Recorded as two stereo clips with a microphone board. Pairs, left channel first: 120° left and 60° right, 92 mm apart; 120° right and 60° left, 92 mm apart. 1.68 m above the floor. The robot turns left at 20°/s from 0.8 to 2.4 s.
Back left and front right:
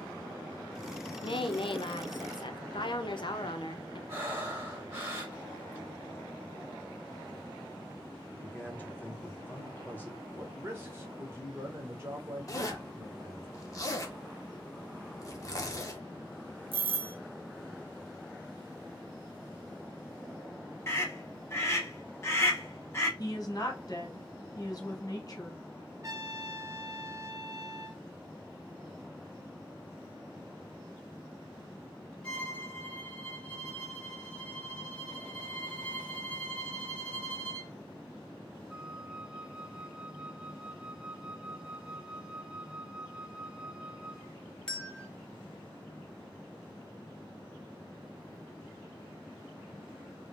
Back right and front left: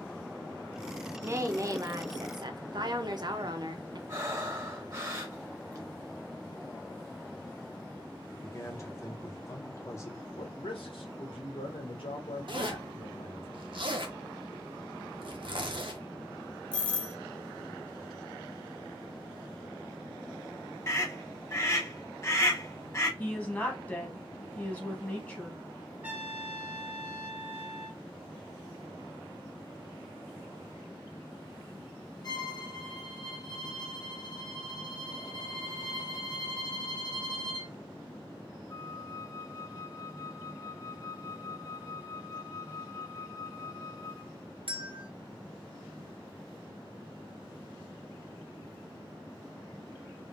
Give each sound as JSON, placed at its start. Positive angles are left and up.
{"t": 1.2, "sound": "a woman speaking", "azimuth_deg": 120, "distance_m": 0.6}
{"t": 4.1, "sound": "breathing", "azimuth_deg": 5, "distance_m": 1.5}
{"t": 8.3, "sound": "a man speaking", "azimuth_deg": -175, "distance_m": 1.2}
{"t": 10.3, "sound": "a man speaking", "azimuth_deg": -120, "distance_m": 1.3}
{"t": 12.5, "sound": "a zipper", "azimuth_deg": 70, "distance_m": 0.8}
{"t": 16.7, "sound": "a doorbell", "azimuth_deg": -40, "distance_m": 0.9}
{"t": 20.9, "sound": "a scream", "azimuth_deg": -175, "distance_m": 1.5}
{"t": 23.2, "sound": "a woman speaking", "azimuth_deg": 170, "distance_m": 1.2}
{"t": 26.0, "sound": "a trumpet", "azimuth_deg": -10, "distance_m": 0.9}
{"t": 32.2, "sound": "a violin", "azimuth_deg": -160, "distance_m": 1.4}
{"t": 38.7, "sound": "a flute", "azimuth_deg": -135, "distance_m": 0.7}
{"t": 44.7, "sound": "a bell", "azimuth_deg": 40, "distance_m": 0.8}